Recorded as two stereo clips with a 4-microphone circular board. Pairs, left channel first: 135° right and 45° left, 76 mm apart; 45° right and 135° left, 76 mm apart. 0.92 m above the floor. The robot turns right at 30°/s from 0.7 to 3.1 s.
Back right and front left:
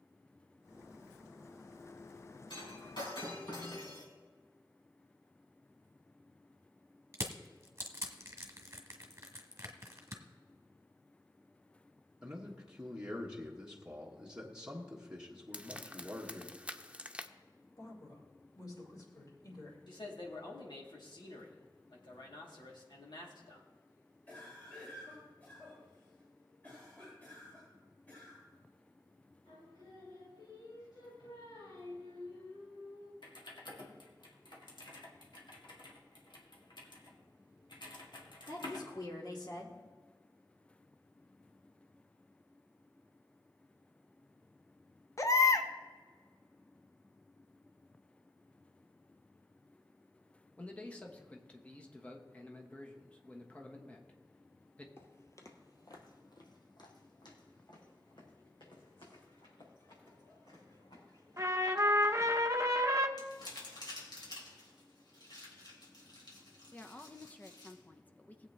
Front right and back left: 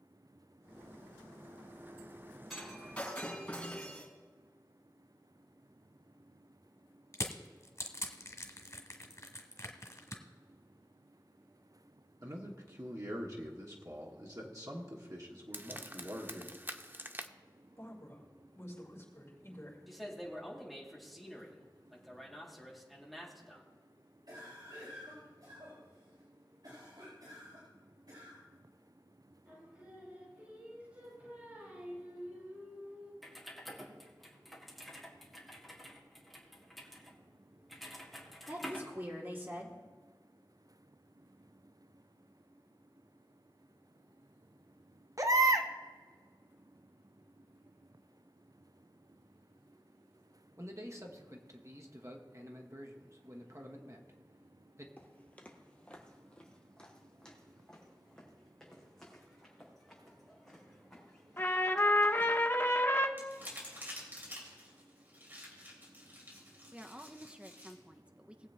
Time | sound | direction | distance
2.5 | breaking glass | 135° right | 4 m
7.1 | crushing | 5° right | 1.4 m
12.2 | a man speaking | 120° left | 1.3 m
15.5 | frying | 105° left | 0.5 m
17.8 | a woman speaking | 100° right | 3.5 m
19.9 | a man speaking | 135° right | 2 m
24.3 | a cough | 155° left | 4 m
29.4 | singing | 155° right | 4.5 m
33.2 | typing on a keyboard | 135° right | 1.9 m
38.5 | a woman speaking | 165° right | 2.5 m
45.2 | a baby crying | 175° left | 0.8 m
50.6 | a man speaking | 160° left | 1.2 m
55.0 | footsteps | 100° right | 1.1 m
61.4 | a trumpet | 10° left | 0.7 m
63.2 | crumpling | 160° right | 3.5 m
66.7 | a woman speaking | 175° right | 0.6 m